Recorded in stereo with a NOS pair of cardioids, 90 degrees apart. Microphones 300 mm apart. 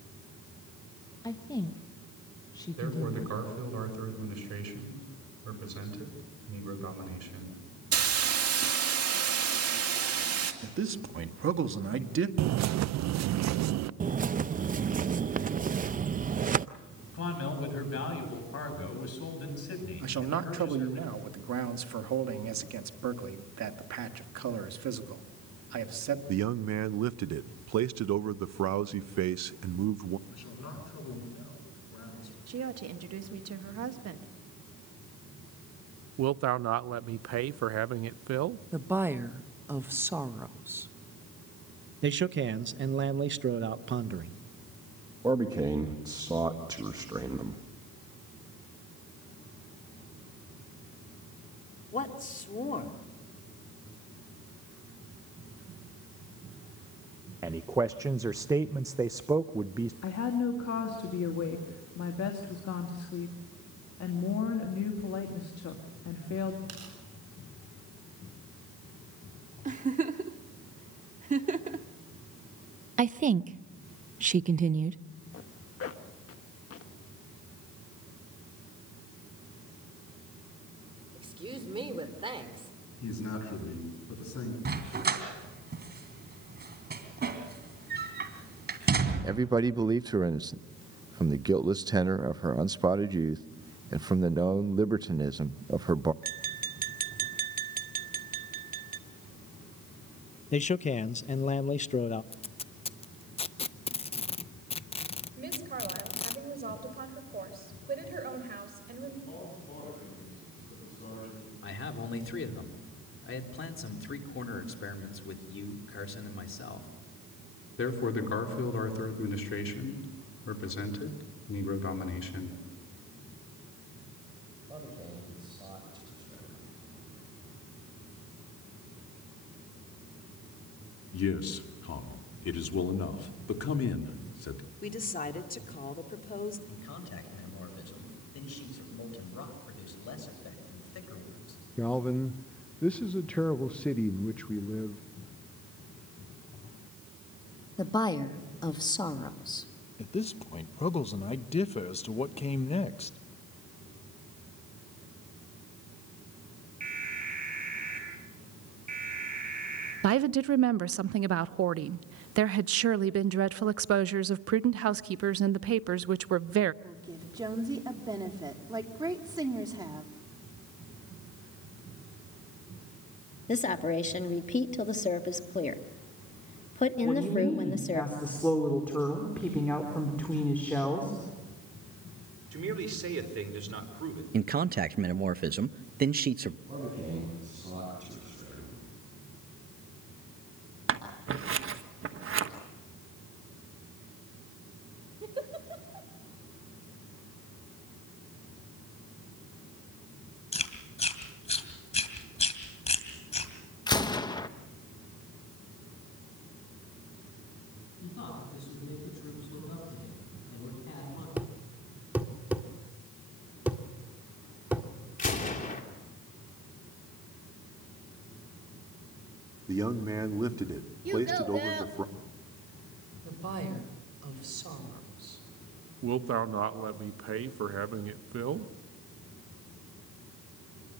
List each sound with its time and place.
1.2 s a woman speaking: 15° left, 1.3 m
2.8 s a man speaking: 60° right, 7 m
7.9 s a hiss: 55° right, 2.5 m
10.6 s a man speaking: 45° right, 1.6 m
12.4 s a bird: 65° right, 0.6 m
14.0 s a bird: 30° right, 0.6 m
17.1 s a man speaking: 50° left, 9 m
20.0 s a man speaking: 65° right, 1.7 m
26.3 s a man speaking: 60° right, 0.7 m
30.3 s a man speaking: 60° left, 10 m
32.5 s a woman speaking: 60° right, 1.8 m
36.2 s a man speaking: 60° right, 0.5 m
38.7 s a woman speaking: 5° right, 0.8 m
42.0 s a man speaking: 40° right, 1.0 m
45.2 s a man speaking: 15° right, 1.5 m
51.9 s a man speaking: 25° left, 2.5 m
57.4 s a man speaking: 10° right, 0.5 m
60.0 s a woman speaking: 55° left, 2.5 m
66.7 s tearing paper: 55° right, 7.5 m
69.7 s a giggle: 25° right, 1.3 m
73.0 s a woman speaking: 25° right, 0.6 m
75.3 s a zipper: 50° left, 1.6 m
81.2 s a woman speaking: 15° right, 4.5 m
83.0 s a man speaking: 55° left, 8 m
84.7 s a dog barking: 35° right, 3 m
89.2 s a man speaking: 15° right, 0.5 m
96.2 s tapping: 30° right, 1.0 m
100.5 s a man speaking: 25° left, 0.6 m
102.3 s tape being pulled: 20° left, 0.6 m
105.4 s a woman speaking: 30° right, 5 m
109.3 s a man speaking: 30° left, 7.5 m
111.6 s a man speaking: 45° left, 3.5 m
117.8 s a man speaking: 45° left, 3.5 m
124.7 s a man speaking: 15° right, 6.5 m
131.1 s a man speaking: 50° left, 2.5 m
134.8 s a woman speaking: 30° left, 2.5 m
136.7 s a man speaking: 55° left, 6.5 m
141.8 s a man speaking: 5° left, 0.7 m
147.8 s a woman speaking: 15° left, 1.8 m
150.0 s a man speaking: 20° left, 1.0 m
156.8 s an alarm: 25° right, 9 m
160.0 s a woman speaking: 50° right, 0.6 m
166.8 s a woman speaking: 15° right, 3 m
173.5 s a woman speaking: 25° left, 1.9 m
177.0 s a woman speaking: 5° left, 4 m
182.5 s a man speaking: 50° right, 4.5 m
184.3 s a man speaking: 30° right, 0.7 m
186.7 s a man speaking: 25° right, 9 m
190.9 s scissors: 45° right, 1.5 m
195.2 s a giggle: 15° right, 2.5 m
200.5 s chewing: 20° left, 2.5 m
203.9 s a gunshot: 15° left, 0.9 m
208.0 s a man speaking: 40° left, 8.5 m
211.4 s a thud: 5° right, 1.6 m
215.2 s a gunshot: 25° left, 3.5 m
219.7 s a man speaking: 10° right, 1.8 m
221.1 s a child speaking: 30° right, 2.0 m
223.2 s a woman speaking: 55° right, 5 m
226.0 s a man speaking: 50° right, 1.1 m